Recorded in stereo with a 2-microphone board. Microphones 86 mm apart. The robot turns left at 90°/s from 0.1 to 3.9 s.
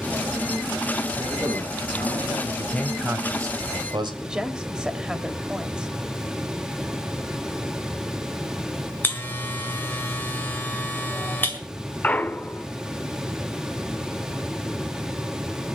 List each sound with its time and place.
1.1 s a man speaking: 135° right, 9.5 m; by 2.4 s 120° left, 9.5 m
2.5 s a man speaking: 45° left, 2 m; by 4.1 s 85° right, 2 m
4.2 s a woman speaking: 10° right (ahead or behind), 1.4 m
9.0 s a buzzer: 25° left (ahead or behind), 1.9 m
12.0 s a clunk: 20° left (ahead or behind), 0.6 m